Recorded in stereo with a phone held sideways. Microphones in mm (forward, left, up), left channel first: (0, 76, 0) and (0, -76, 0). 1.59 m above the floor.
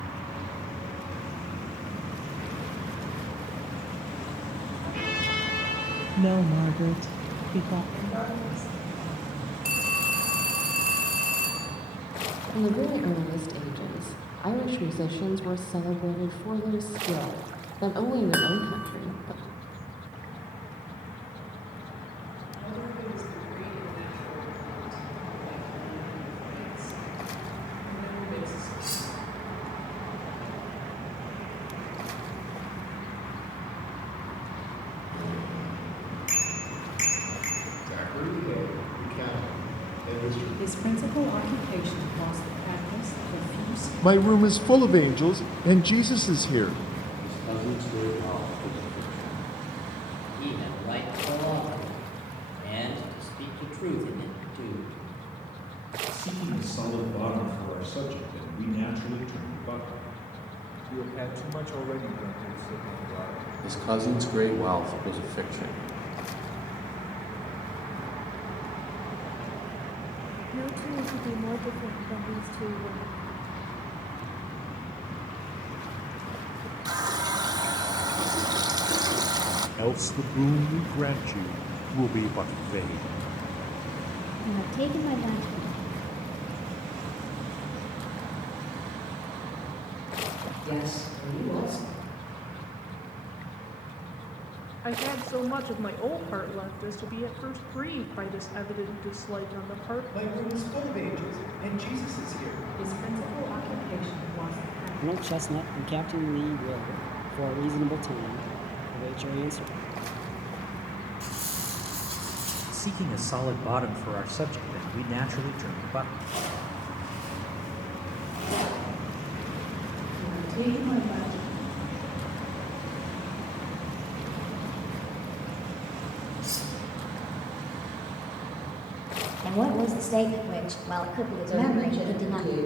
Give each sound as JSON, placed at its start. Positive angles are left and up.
{"t": 4.8, "sound": "a trumpet", "side_deg": -70, "distance_m": 6.5}
{"t": 6.2, "sound": "a woman speaking", "side_deg": -45, "distance_m": 0.6}
{"t": 7.9, "sound": "a woman speaking", "side_deg": 5, "distance_m": 8.5}
{"t": 9.7, "sound": "a phone ringing", "side_deg": -80, "distance_m": 4.5}
{"t": 12.5, "sound": "a woman speaking", "side_deg": 30, "distance_m": 2.0}
{"t": 18.3, "sound": "a chime", "side_deg": -10, "distance_m": 0.9}
{"t": 22.6, "sound": "a woman speaking", "side_deg": 85, "distance_m": 6.5}
{"t": 28.8, "sound": "cutlery clinking", "side_deg": 80, "distance_m": 4.5}
{"t": 35.1, "sound": "a bicycle bell", "side_deg": 55, "distance_m": 9.5}
{"t": 37.9, "sound": "a man speaking", "side_deg": 80, "distance_m": 5.5}
{"t": 40.6, "sound": "a woman speaking", "side_deg": 55, "distance_m": 3.5}
{"t": 44.0, "sound": "a man speaking", "side_deg": 30, "distance_m": 0.7}
{"t": 47.2, "sound": "a man speaking", "side_deg": 60, "distance_m": 3.0}
{"t": 50.1, "sound": "a man speaking", "side_deg": 80, "distance_m": 4.5}
{"t": 56.1, "sound": "a man speaking", "side_deg": 45, "distance_m": 3.5}
{"t": 60.9, "sound": "a man speaking", "side_deg": 15, "distance_m": 2.5}
{"t": 63.6, "sound": "a man speaking", "side_deg": -25, "distance_m": 2.5}
{"t": 70.5, "sound": "a woman speaking", "side_deg": -15, "distance_m": 2.0}
{"t": 76.8, "sound": "a running tap", "side_deg": -25, "distance_m": 0.7}
{"t": 79.8, "sound": "a man speaking", "side_deg": 20, "distance_m": 0.7}
{"t": 84.5, "sound": "a woman speaking", "side_deg": 55, "distance_m": 1.0}
{"t": 90.7, "sound": "a man speaking", "side_deg": 35, "distance_m": 6.0}
{"t": 94.8, "sound": "a woman speaking", "side_deg": 15, "distance_m": 1.6}
{"t": 100.1, "sound": "a man speaking", "side_deg": 70, "distance_m": 5.0}
{"t": 102.8, "sound": "a woman speaking", "side_deg": 10, "distance_m": 5.0}
{"t": 105.0, "sound": "a man speaking", "side_deg": -45, "distance_m": 0.7}
{"t": 111.2, "sound": "a squeak", "side_deg": -45, "distance_m": 7.5}
{"t": 112.7, "sound": "a man speaking", "side_deg": -20, "distance_m": 1.7}
{"t": 116.2, "sound": "a zipper", "side_deg": 60, "distance_m": 4.0}
{"t": 120.2, "sound": "a woman speaking", "side_deg": -20, "distance_m": 5.0}
{"t": 126.4, "sound": "cutlery clinking", "side_deg": -20, "distance_m": 3.5}
{"t": 129.4, "sound": "a woman speaking", "side_deg": 5, "distance_m": 2.5}
{"t": 131.5, "sound": "a woman speaking", "side_deg": -35, "distance_m": 7.0}